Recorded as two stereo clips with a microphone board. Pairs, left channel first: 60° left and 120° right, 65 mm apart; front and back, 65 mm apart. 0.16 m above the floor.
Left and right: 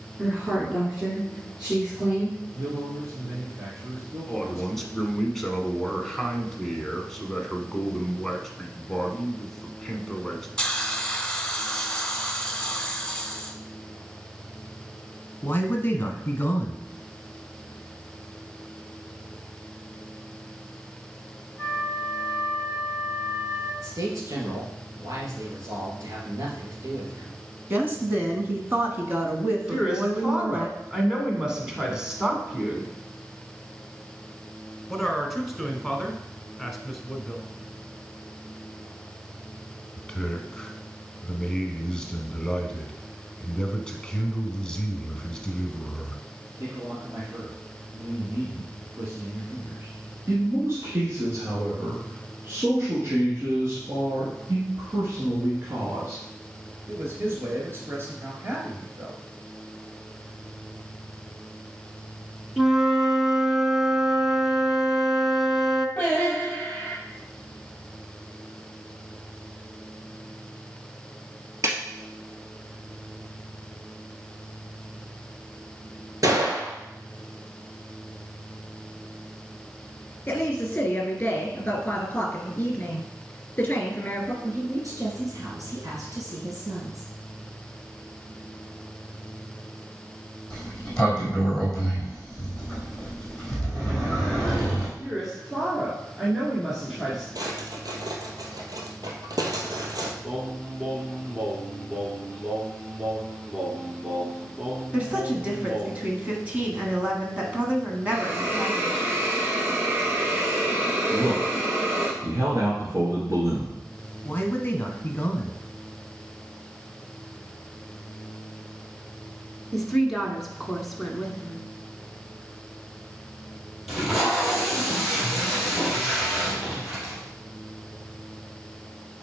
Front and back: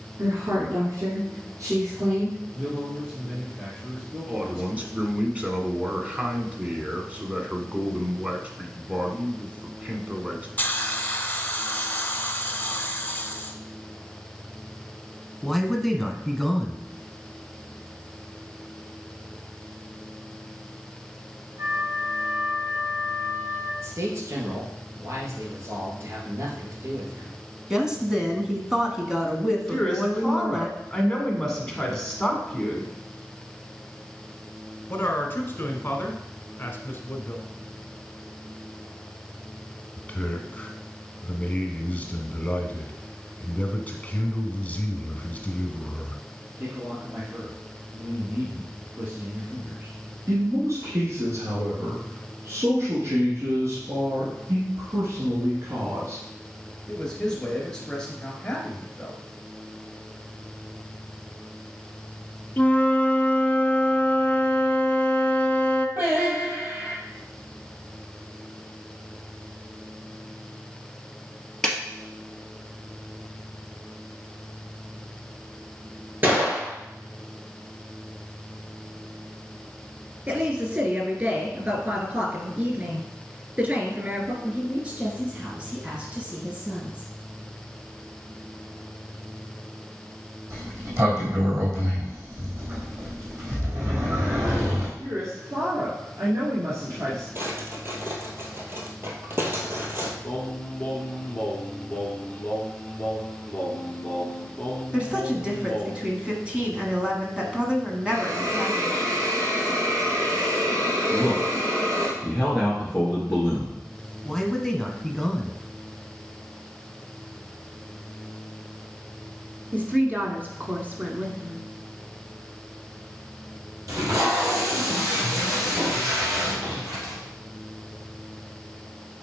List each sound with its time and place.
0.2 s a woman speaking: 160° left, 2 m; by 2.4 s 165° left, 3.5 m
2.5 s a man speaking: 105° right, 3 m
4.3 s a man speaking: 140° left, 1.2 m
10.6 s a hiss: 5° left, 0.9 m
15.4 s a man speaking: 90° left, 1.2 m
21.6 s a flute: 160° left, 2.5 m
23.8 s a man speaking: 145° right, 2.5 m
27.7 s a woman speaking: 110° right, 1.3 m
29.7 s a woman speaking: 65° right, 1.6 m
34.9 s a man speaking: 30° right, 1.3 m
40.0 s a man speaking: 5° left, 1.1 m
46.6 s a man speaking: 150° right, 2 m
50.3 s a man speaking: 160° right, 2.0 m
56.9 s a man speaking: 75° right, 3 m
62.6 s a flute: 35° right, 0.7 m
66.0 s singing: 135° left, 3 m
71.6 s a clap: 80° right, 2 m
76.2 s a gunshot: 125° right, 3 m
80.3 s a woman speaking: 125° left, 2.5 m
84.4 s a woman speaking: 115° right, 3 m
90.5 s a sliding door: 140° left, 3 m
95.0 s a woman speaking: 160° left, 1.8 m
97.3 s a drawer: 130° right, 1.6 m
100.2 s singing: 65° right, 1.6 m
104.9 s a woman speaking: 140° right, 1.5 m
108.1 s a hiss: 165° right, 2.5 m
111.1 s a man speaking: 105° right, 2.5 m
114.2 s a man speaking: 80° left, 1.2 m
119.7 s a woman speaking: 150° left, 1.2 m
123.9 s tape being pulled: 155° left, 4 m